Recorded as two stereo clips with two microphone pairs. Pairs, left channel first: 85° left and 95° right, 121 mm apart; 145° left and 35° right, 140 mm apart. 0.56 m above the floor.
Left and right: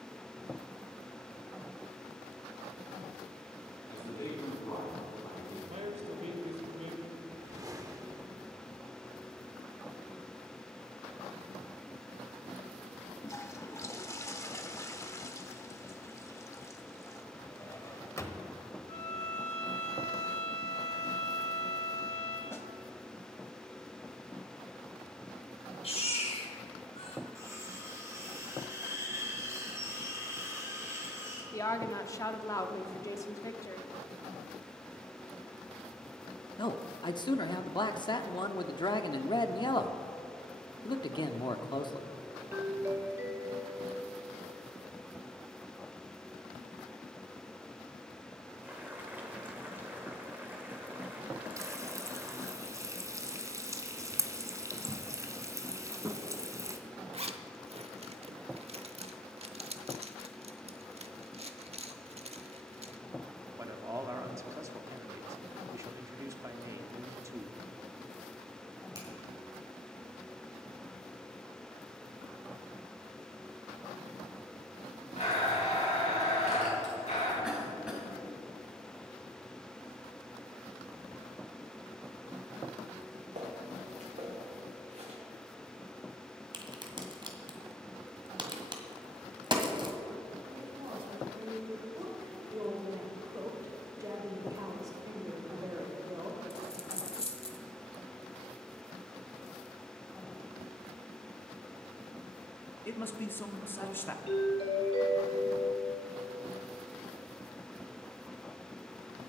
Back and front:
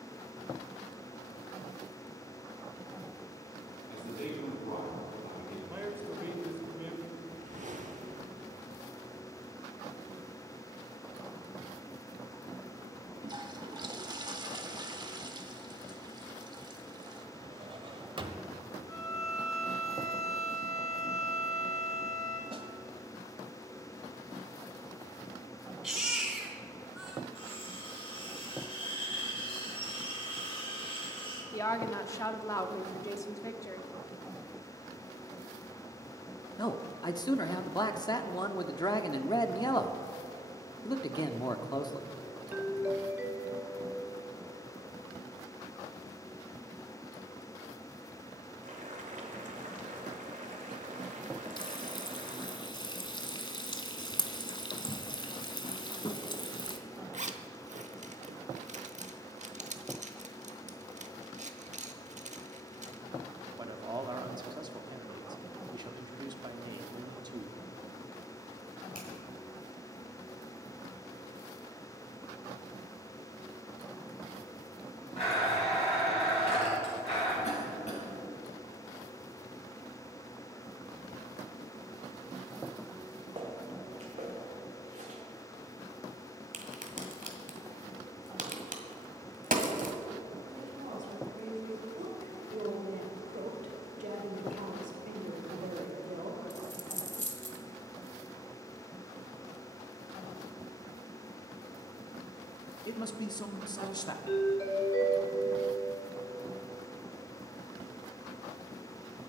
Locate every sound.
3.9 s a man speaking: 145° left, 5.5 m
5.7 s a man speaking: 105° right, 2.0 m
7.2 s a whoosh: 35° right, 0.9 m
13.2 s a toilet flushing: 20° left, 1.0 m
17.3 s a drawer: 20° left, 1.1 m
18.9 s a violin: 85° left, 2.5 m
22.5 s a snare drum: 15° left, 1.2 m
25.8 s a baby crying: 55° left, 3.5 m
27.4 s cutlery clinking: 160° right, 4 m
31.5 s a woman speaking: 105° left, 0.7 m
36.6 s a man speaking: 105° left, 0.7 m
42.5 s a doorbell: 80° right, 1.1 m
48.6 s boiling: 20° right, 1.9 m
51.6 s frying: 160° right, 1.1 m
57.1 s a zipper: 65° right, 0.9 m
63.6 s a man speaking: 55° right, 1.1 m
69.0 s a finger snap: 40° right, 5.5 m
75.2 s a blender: 100° left, 5.5 m
77.4 s a cough: straight behind, 4.5 m
83.0 s footsteps: 90° right, 2.5 m; by 85.2 s 60° right, 4.5 m
86.5 s a crack: 45° right, 1.8 m
90.5 s a woman speaking: 55° right, 5.5 m
92.0 s a woman speaking: 40° right, 2.5 m
96.5 s a dropped coin: 115° left, 1.4 m
102.8 s a man speaking: 135° left, 0.8 m
104.3 s a doorbell: 85° left, 3 m